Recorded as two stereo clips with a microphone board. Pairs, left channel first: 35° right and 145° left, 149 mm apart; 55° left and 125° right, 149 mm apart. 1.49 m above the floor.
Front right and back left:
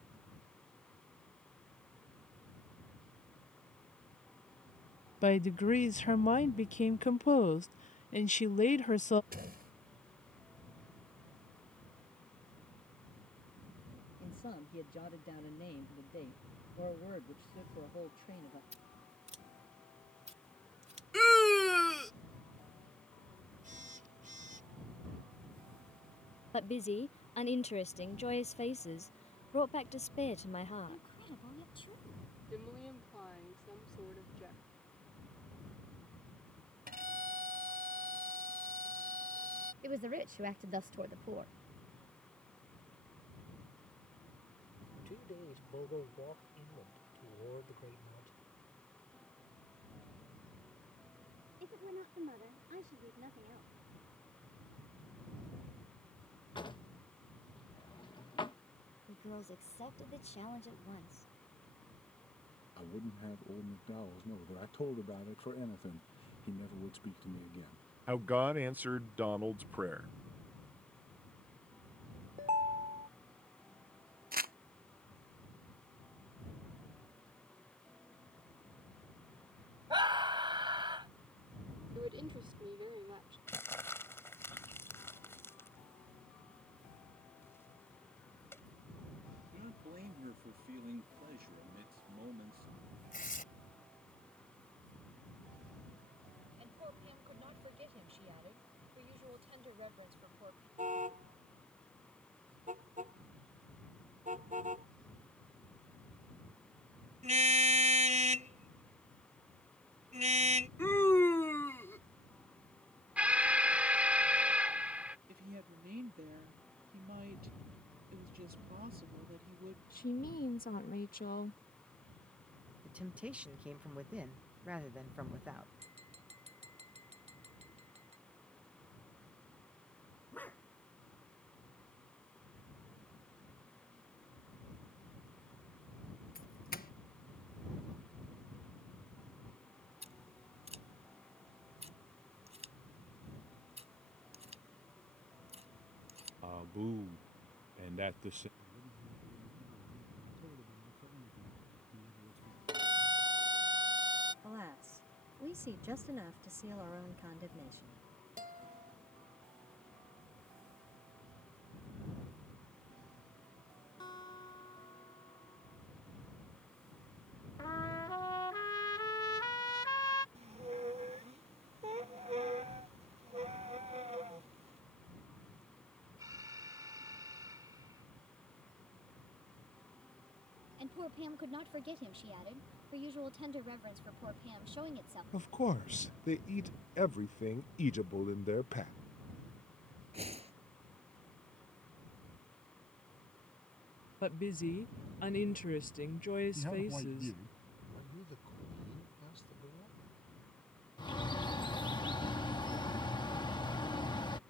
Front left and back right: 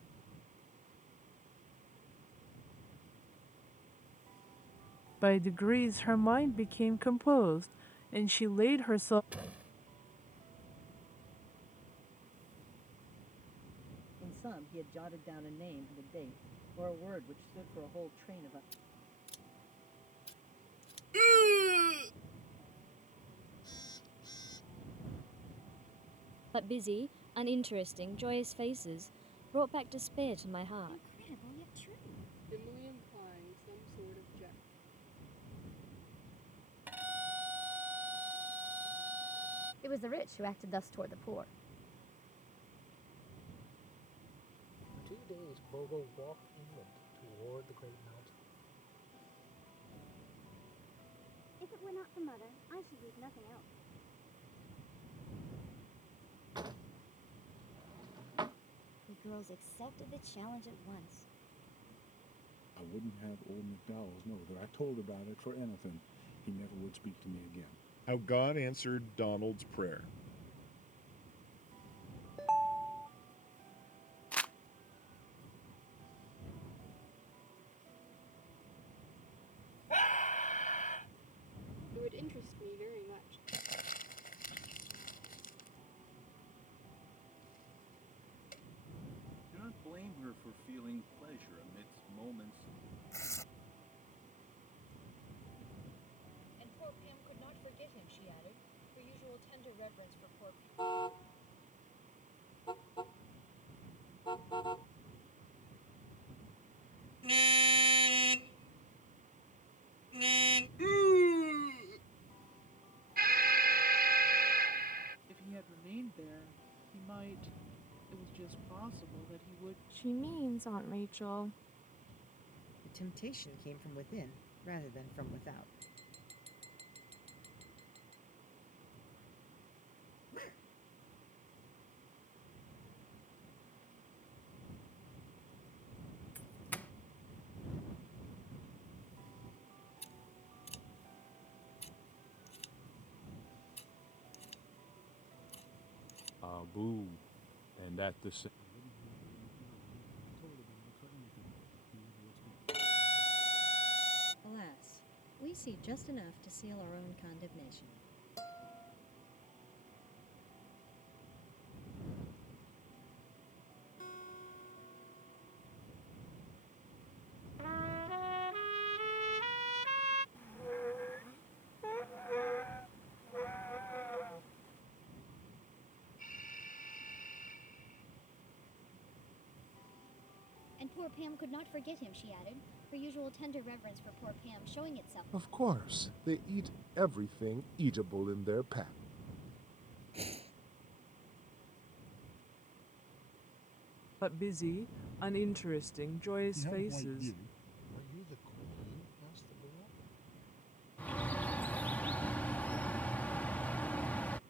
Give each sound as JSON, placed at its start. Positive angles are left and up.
{"t": 5.2, "sound": "a woman speaking", "azimuth_deg": -20}
{"t": 9.3, "sound": "a door slam", "azimuth_deg": 155}
{"t": 14.2, "sound": "a man speaking", "azimuth_deg": -50}
{"t": 18.7, "sound": "scissors", "azimuth_deg": 105}
{"t": 21.1, "sound": "a scream", "azimuth_deg": -120}
{"t": 23.6, "sound": "a phone buzzing", "azimuth_deg": 115}
{"t": 26.5, "sound": "a woman speaking", "azimuth_deg": -75}
{"t": 30.9, "sound": "a woman speaking", "azimuth_deg": 20}
{"t": 32.5, "sound": "a woman speaking", "azimuth_deg": -120}
{"t": 36.9, "sound": "a violin", "azimuth_deg": 155}
{"t": 39.8, "sound": "a woman speaking", "azimuth_deg": 125}
{"t": 45.0, "sound": "a man speaking", "azimuth_deg": -5}
{"t": 51.6, "sound": "a woman speaking", "azimuth_deg": 130}
{"t": 56.5, "sound": "a drawer", "azimuth_deg": -75}
{"t": 59.1, "sound": "a woman speaking", "azimuth_deg": 10}
{"t": 62.8, "sound": "a man speaking", "azimuth_deg": 20}
{"t": 68.1, "sound": "a man speaking", "azimuth_deg": 70}
{"t": 72.4, "sound": "a ringtone", "azimuth_deg": 150}
{"t": 74.3, "sound": "crumpling", "azimuth_deg": 135}
{"t": 79.9, "sound": "a scream", "azimuth_deg": 85}
{"t": 82.0, "sound": "a woman speaking", "azimuth_deg": -155}
{"t": 83.5, "sound": "crumpling", "azimuth_deg": 40}
{"t": 89.5, "sound": "a man speaking", "azimuth_deg": 155}
{"t": 93.1, "sound": "tearing paper", "azimuth_deg": -15}
{"t": 96.6, "sound": "a woman speaking", "azimuth_deg": 100}
{"t": 100.8, "sound": "a car horn", "azimuth_deg": 115}
{"t": 107.2, "sound": "a car horn", "azimuth_deg": -175}
{"t": 110.8, "sound": "a scream", "azimuth_deg": 40}
{"t": 113.2, "sound": "an alarm", "azimuth_deg": -130}
{"t": 115.3, "sound": "a woman speaking", "azimuth_deg": 155}
{"t": 119.9, "sound": "a woman speaking", "azimuth_deg": -20}
{"t": 122.8, "sound": "a man speaking", "azimuth_deg": 65}
{"t": 125.8, "sound": "tapping", "azimuth_deg": -170}
{"t": 130.3, "sound": "a dog barking", "azimuth_deg": 45}
{"t": 136.3, "sound": "a doorbell", "azimuth_deg": -25}
{"t": 140.0, "sound": "scissors", "azimuth_deg": 100}
{"t": 146.4, "sound": "a man speaking", "azimuth_deg": 110}
{"t": 148.6, "sound": "a man speaking", "azimuth_deg": 100}
{"t": 152.7, "sound": "a violin", "azimuth_deg": 90}
{"t": 154.4, "sound": "a woman speaking", "azimuth_deg": 75}
{"t": 158.4, "sound": "a guitar", "azimuth_deg": 125}
{"t": 164.0, "sound": "a guitar", "azimuth_deg": 25}
{"t": 167.6, "sound": "a trumpet", "azimuth_deg": -95}
{"t": 170.3, "sound": "a squeak", "azimuth_deg": 125}
{"t": 176.2, "sound": "an alarm", "azimuth_deg": 80}
{"t": 180.8, "sound": "a woman speaking", "azimuth_deg": 95}
{"t": 185.3, "sound": "a man speaking", "azimuth_deg": -70}
{"t": 190.1, "sound": "a whoosh", "azimuth_deg": -170}
{"t": 194.2, "sound": "a woman speaking", "azimuth_deg": -15}
{"t": 196.6, "sound": "a man speaking", "azimuth_deg": 55}
{"t": 197.9, "sound": "a man speaking", "azimuth_deg": 15}
{"t": 201.0, "sound": "a bird", "azimuth_deg": -15}